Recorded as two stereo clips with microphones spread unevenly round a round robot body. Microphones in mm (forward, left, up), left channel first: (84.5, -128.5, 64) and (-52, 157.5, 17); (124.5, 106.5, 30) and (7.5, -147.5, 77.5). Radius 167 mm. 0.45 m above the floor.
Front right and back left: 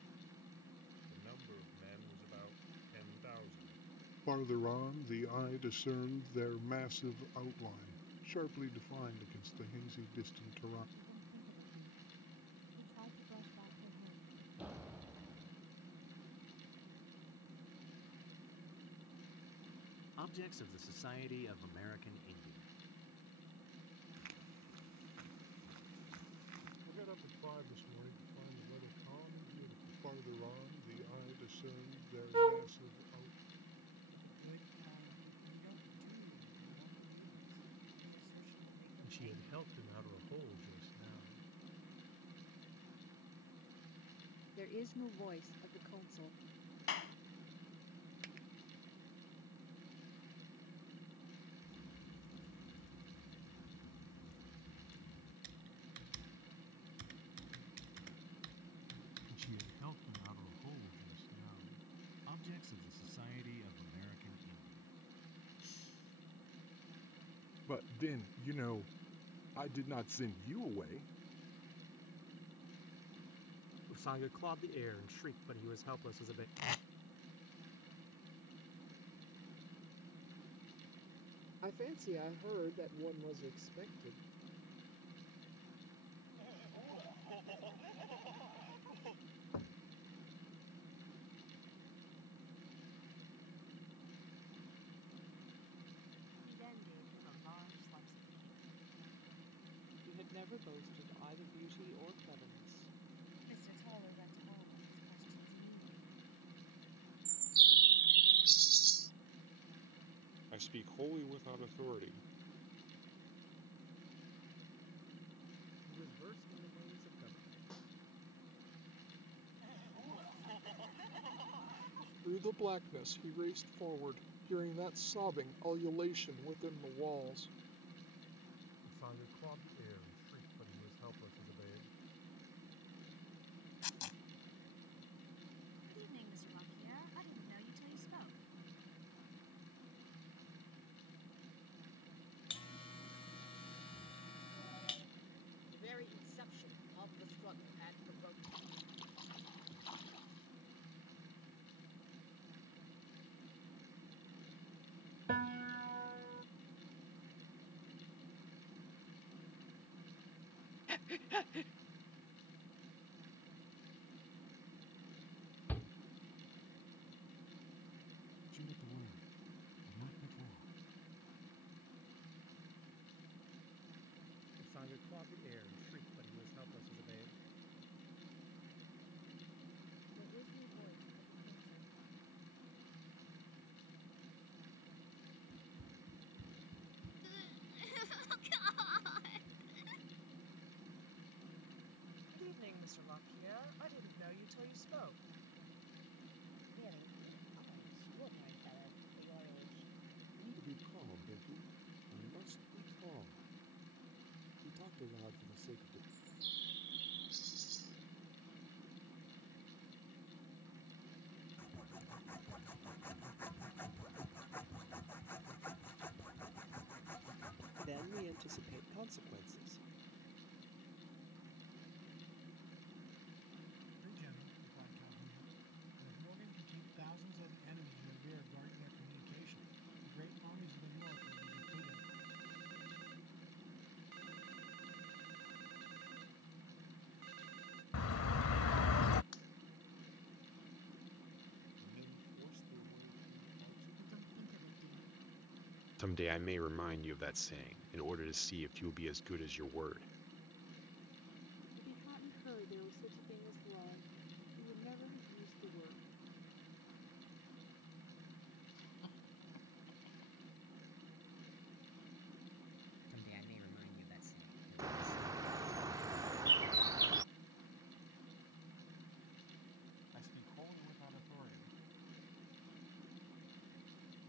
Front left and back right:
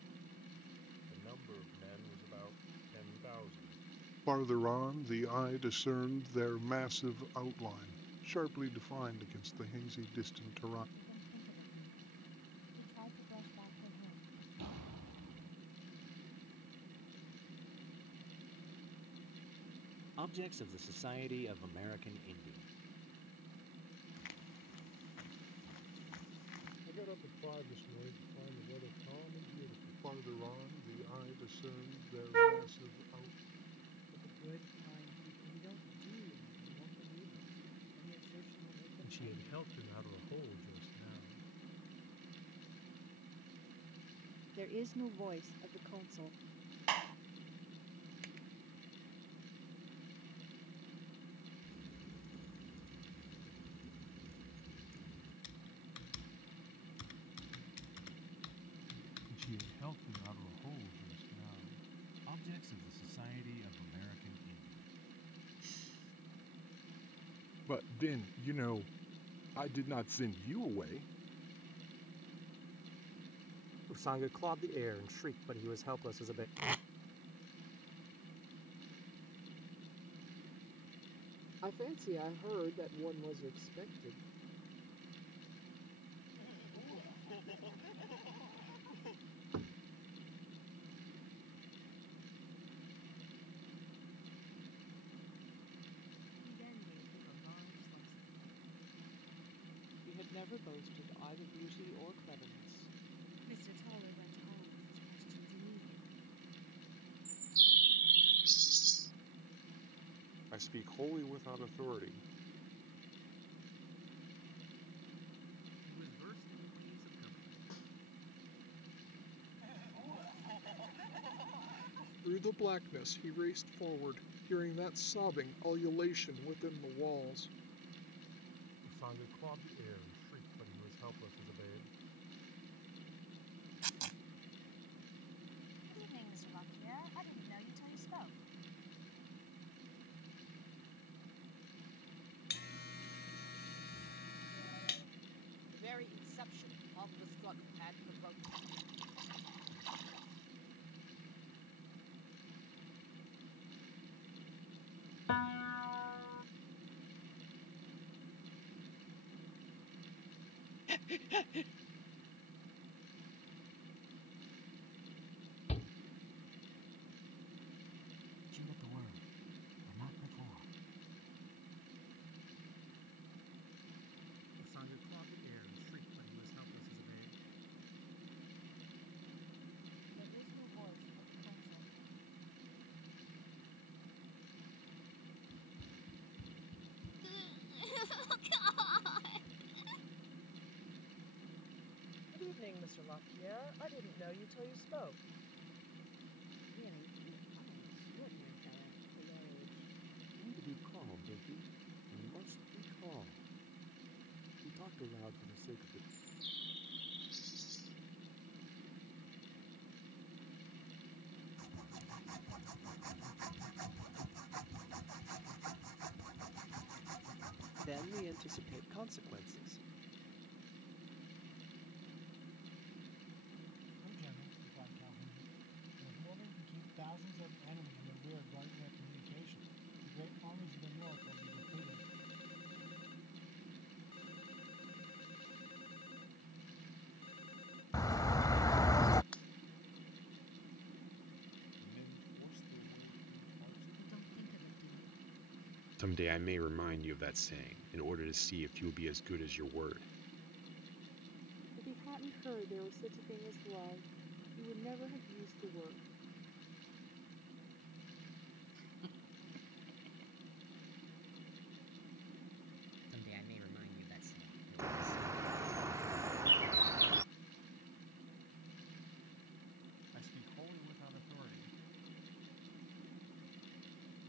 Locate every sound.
1.1 s a man speaking: 170° left
4.3 s a man speaking: 10° right
11.0 s a woman speaking: 75° left
14.6 s a door slam: 160° right
20.2 s a man speaking: 45° right
24.2 s footsteps: 75° left; by 26.8 s 80° left
26.9 s a man speaking: 115° left
30.0 s a man speaking: 165° left
32.3 s a flute: 175° right
34.1 s a man speaking: 150° left
39.0 s a man speaking: 85° left
44.6 s a woman speaking: 70° right
46.9 s a clap: 120° right
48.2 s a dropped coin: straight behind
51.6 s a crack: 20° right
55.4 s typing on a keyboard: 100° left
59.3 s a man speaking: 150° left
62.3 s a man speaking: straight behind
65.6 s a hiss: 140° right
67.7 s a man speaking: 30° left
73.9 s a man speaking: 30° right
76.6 s tape being pulled: 35° right
81.6 s a woman speaking: 165° left
86.3 s laughter: 120° left
89.5 s knocking: 75° right
96.5 s a woman speaking: 125° left
100.1 s a woman speaking: 85° left
103.5 s a woman speaking: 85° right
107.2 s a bird: straight behind
110.5 s a man speaking: 160° left
115.9 s a man speaking: 165° right
117.7 s a snare drum: 25° left
119.6 s laughter: straight behind
122.2 s a woman speaking: 60° left
128.8 s a man speaking: 105° right
133.8 s tearing paper: 90° right
135.9 s a woman speaking: 65° left
142.5 s a buzzer: 10° left
145.7 s a man speaking: 115° right
148.4 s a splash: 140° right
155.3 s a piano: 55° left
160.9 s breathing: 30° left
165.7 s a shout: 25° left
168.5 s a man speaking: 130° right
174.6 s a man speaking: 160° right
180.2 s a woman speaking: 125° right
185.5 s running footsteps: 70° left; by 187.1 s 65° left
187.2 s crying: 5° right
192.3 s a woman speaking: 145° left
196.6 s a woman speaking: 125° left
200.4 s a man speaking: 150° left
206.1 s a bird: 150° left
211.6 s sawing: 150° right
217.8 s a man speaking: 140° left
224.0 s a man speaking: 170° left
231.0 s a ringtone: 140° left
237.9 s a bird: 15° right
239.3 s a pop: 20° right
241.8 s a man speaking: 80° left
244.0 s a woman speaking: 80° left
246.0 s a man speaking: 165° right
251.8 s a woman speaking: 30° right
258.8 s laughter: 65° right
263.1 s a man speaking: 100° right
264.8 s a bird: 155° left
270.1 s a man speaking: 75° right